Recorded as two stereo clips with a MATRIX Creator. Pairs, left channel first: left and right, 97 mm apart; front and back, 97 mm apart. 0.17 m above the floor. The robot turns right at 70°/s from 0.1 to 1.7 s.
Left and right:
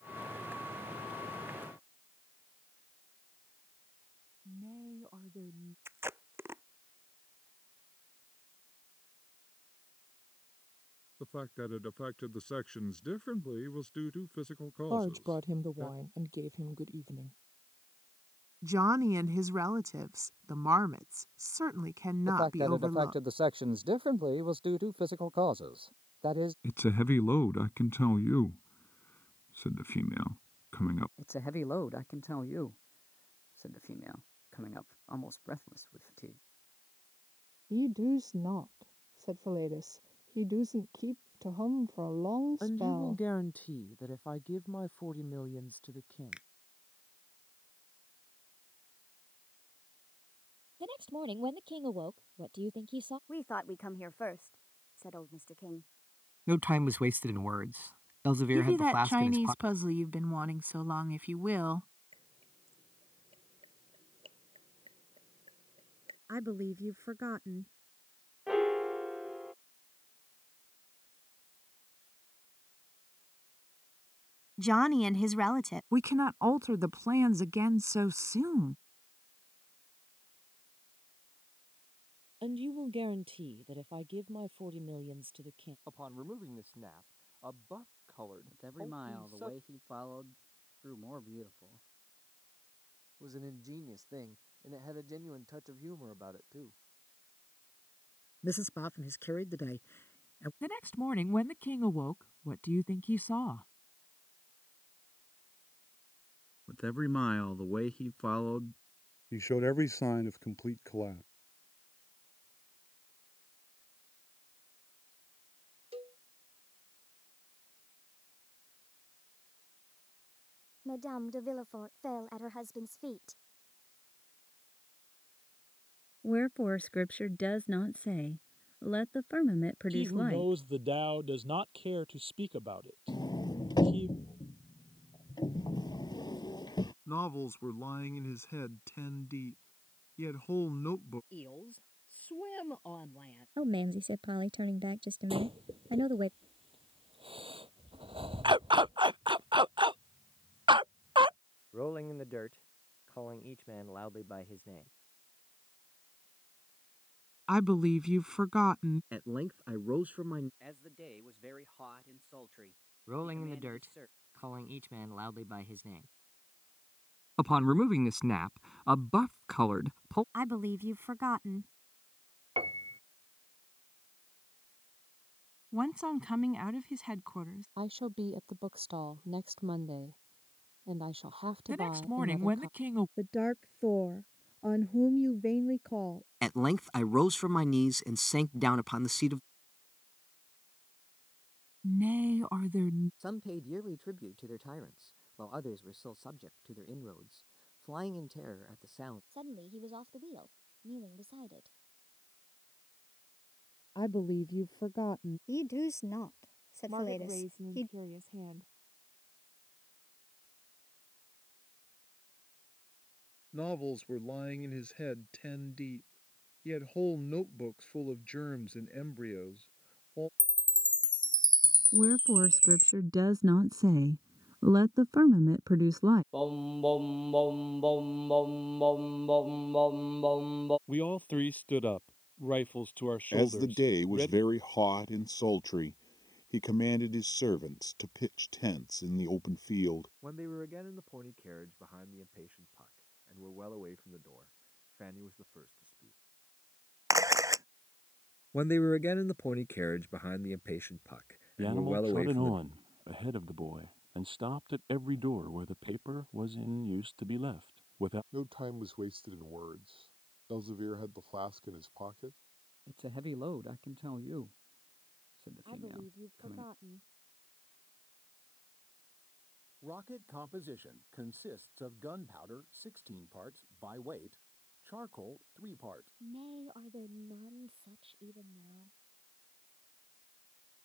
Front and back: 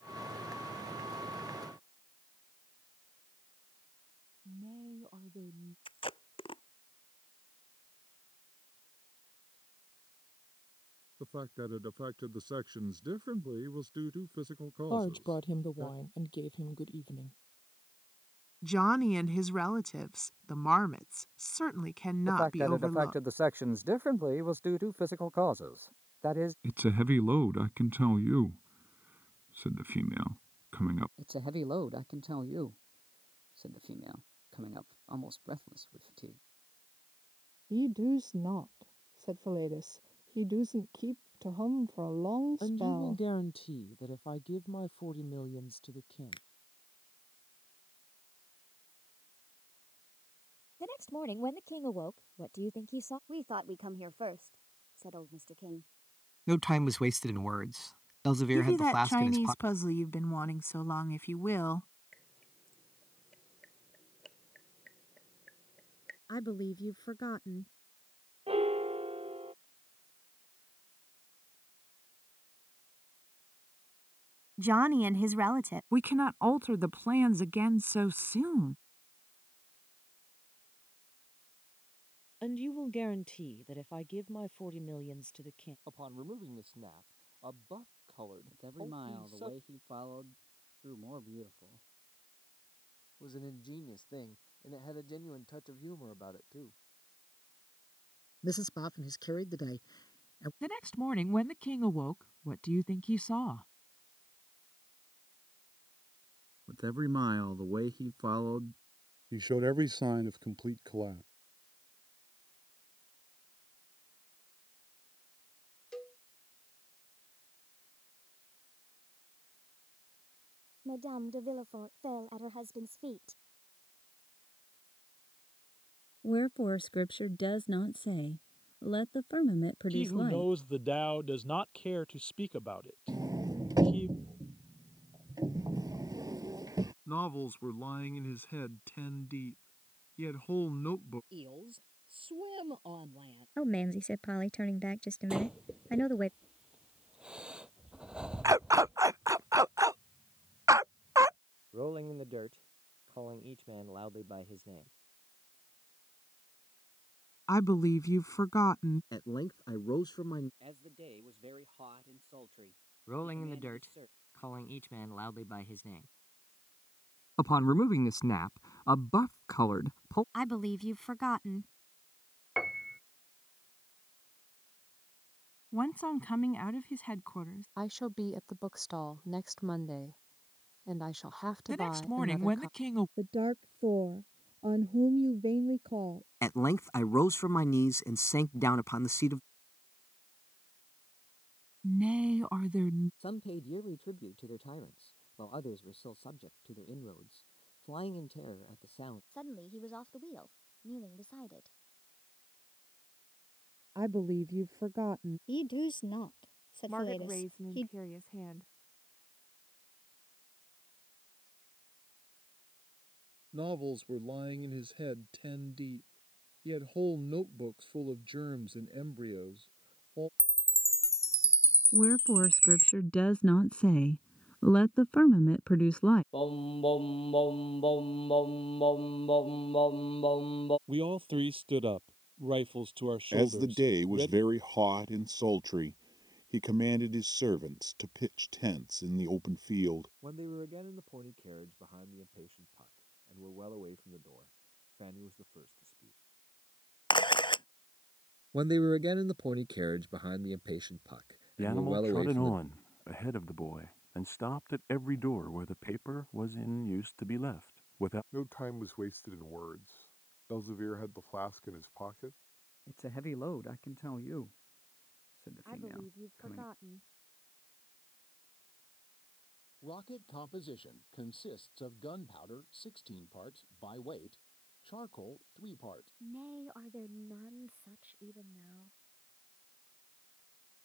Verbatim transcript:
Nee, Arden. The fact that it affected the sections differently was due to physical causes. Large brought him the wine and gave him good evening. Johnny and his relatives, the Marmots, certainly cannot be overlooked. The fact that it affected the sections differently was due to physical causes. That is... It's a heavy load, I can tell you, said the female, coming up. It's a heavy load, I can tell you, said the female, coming up, almost breathless with fatigue. He does not, said Philetus. He doesn't keep to hum for a long spell. And you will guarantee that if I give my forty millions to the king... The next morning, when the king awoke, what do you think he saw? We thought we'd come here first, said old Mister King. No time was wasted in words. Elzevir had the flask in his pocket. Give you that Chinese puzzle you've been wanting so long, if you will. I believe you've forgotten. Johnny and his relative. We cannot alter the plans again so soon. And you will guarantee that if I give my forty millions to the king... Upon removing this nap, a buff-colored... With every mile, the way he followed grew more beautiful. It was an ingenious thing, and it had a genuine touch of humor about it, too. Missus Boffin has carried the day. And the next morning, when the king awoke, what do you think he saw? With every mile, the way he followed... He showed every sign of complete collapse. Madame de Villefort fell at her husband's feet. Wherefore Scripture does not say, let the firmament produce light. He who knows the Tao does not care to speak about it. He... Novels were lying in his head ten deep. He had whole notebooks. Eels swim on land. Oh, Mamsie, said Polly, turning back just a minute. I know the way... Rolling in the dirt, calling each man loudly by his name. I believe you've forgotten. At length I rose from my... As the day was very hot and sultry. Rolling in the dirt, calling each man loudly by his name. Upon removing this nap, a buff-colored... Pul I believe you've forgotten. Once on coming out of his headquarters... I shall be at the bookstall next Monday. And I shall have to the buy next morning when the king awoke. The dark Thor, on whom you vainly call. At length I rose from my knees and sank down upon the seat of... Nay, are there... Some paid yearly tribute to their tyrants, while others were still subject to their inroads, flying in terror at the sound. Suddenly he was off the wheel, kneeling beside it. I believe you've forgotten. He does not, said Margaret Philetus. Raised an imperious he... hand. Novels were lying in his head ten deep. He had whole notebooks full of germs and embryos. All Wherefore Scripture does not say, let the firmament produce light. Bum, bum, bum, bum, bum, bum, bum, bum, bum. We all three stood up, rifles to our shoulders. As the day was ready. Very hot and sultry, he commanded his servants to pitch tents in the open field. When they were again in the pony carriage behind the impatient Puck, and were well away from the door, Fanny was the first to speak. When they were again in the pony carriage behind the impatient Puck, and the animal were well away from on, the... ahead of the boy, and stopped at every door where the paper was in use to be left, without... No time was wasted in words. Elzevir had the flask in his pocket. It's a heavy load, I can tell you, said the female. I believe you've forgotten. Rocket composition consists of gunpowder, sixteen parts by weight, charcoal, three parts. Nay, are there none such even now?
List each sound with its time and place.
4.5 s a woman speaking: 155° right
5.8 s tape being pulled: 25° right
11.2 s a man speaking: 170° left
14.9 s a woman speaking: 40° right
18.6 s a woman speaking: 80° right
22.3 s a man speaking: 110° right
26.6 s a man speaking: 130° left
31.2 s a man speaking: 155° left
37.7 s a woman speaking: 135° right
42.6 s a woman speaking: 15° left
46.3 s a finger snap: 10° right
50.8 s a woman speaking: 60° right
53.3 s a woman speaking: 160° left
56.5 s a man speaking: 100° right
58.5 s a woman speaking: 35° right
62.1 s dripping: 85° right
66.3 s a woman speaking: 35° right
68.5 s a piano: 175° right
74.6 s a woman speaking: 165° left
75.9 s a woman speaking: 125° right
82.4 s a woman speaking: 80° right
85.9 s a man speaking: 160° right
88.5 s a man speaking: 170° right
93.2 s a man speaking: 40° right
98.4 s a man speaking: 30° left
100.6 s a woman speaking: 55° left
106.7 s a man speaking: 170° left
109.3 s a man speaking: 145° left
115.9 s a cowbell: 85° right
120.8 s a woman speaking: straight behind
126.2 s a woman speaking: 15° left
129.9 s a man speaking: 80° right
133.1 s a sliding door: 130° left
137.1 s a man speaking: 55° left
141.3 s a woman speaking: 165° left
143.6 s a woman speaking: 80° right
145.3 s breathing: 100° right
148.4 s a dog barking: 125° right
151.7 s a man speaking: 160° left
157.5 s a woman speaking: 10° right
159.1 s a man speaking: 20° right
160.6 s a man speaking: 175° right
163.1 s a man speaking: 45° right
167.4 s a man speaking: 5° right
170.3 s a woman speaking: 80° right
172.6 s a piano: 90° right
175.7 s a woman speaking: 30° right
177.8 s a woman speaking: 95° right
181.7 s a woman speaking: 75° right
183.2 s a woman speaking: straight behind
186.4 s a man speaking: 5° left
191.8 s a woman speaking: 125° right
193.2 s a man speaking: 5° right
199.3 s a woman speaking: 80° right
203.9 s a woman speaking: 130° left
205.5 s a woman speaking: 30° left
206.9 s a woman speaking: 80° right
213.5 s a man speaking: 165° left
220.4 s a chime: 60° left
221.9 s a woman speaking: 75° right
226.3 s singing: 5° right
230.9 s a man speaking: 160° left
233.3 s a man speaking: 135° left
240.2 s a man speaking: 165° right
247.1 s a camera shutter: 35° right
248.5 s a man speaking: 150° left
251.6 s a man speaking: 65° right
258.3 s a man speaking: 70° right
262.9 s a man speaking: 60° right
265.6 s a woman speaking: 110° right
269.8 s a man speaking: 25° right
276.2 s a woman speaking: 105° right